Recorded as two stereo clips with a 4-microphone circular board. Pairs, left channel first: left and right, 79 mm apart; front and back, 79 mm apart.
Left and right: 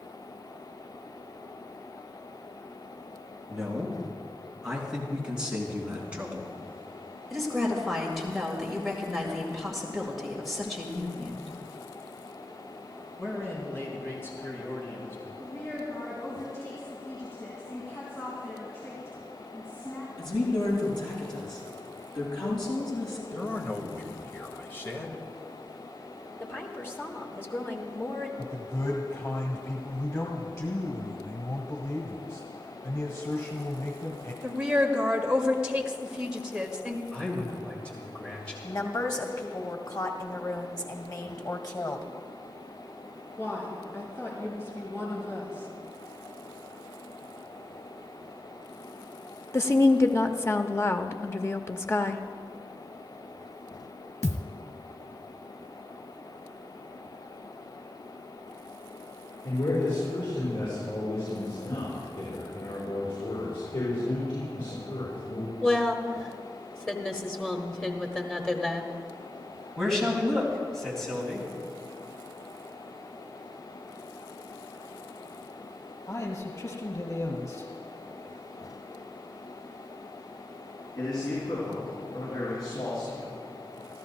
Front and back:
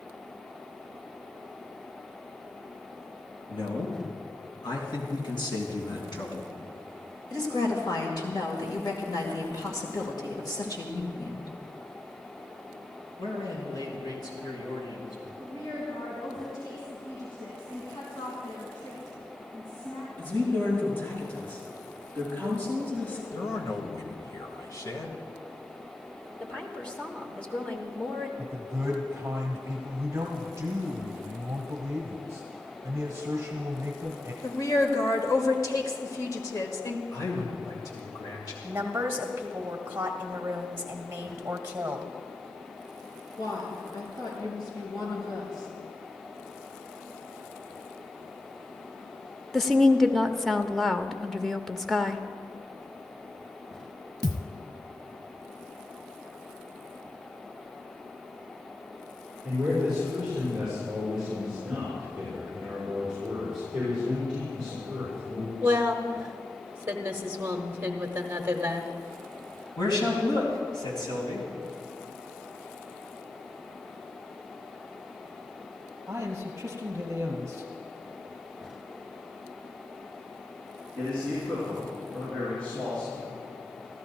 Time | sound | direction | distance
3.5 | a man speaking | 5° right | 4.5 m
7.3 | a woman speaking | 5° right | 2 m
13.2 | a man speaking | 30° left | 4 m
15.4 | a woman speaking | 30° left | 3 m
20.2 | a woman speaking | 70° left | 5.5 m
23.3 | a man speaking | 35° left | 1.8 m
26.4 | a woman speaking | 65° left | 1.5 m
28.4 | a man speaking | 135° left | 1.5 m
34.4 | a woman speaking | 15° right | 1.6 m
37.1 | a man speaking | 20° left | 2 m
38.6 | a woman speaking | 120° left | 2 m
43.4 | a woman speaking | 30° left | 5.5 m
49.5 | a woman speaking | 85° left | 0.8 m
54.2 | a thud | 140° left | 1.2 m
59.4 | a man speaking | 95° left | 6 m
65.6 | a woman speaking | 155° left | 1.1 m
69.8 | a man speaking | 5° left | 3.5 m
76.1 | a man speaking | 130° left | 3 m
81.0 | a man speaking | 70° left | 5 m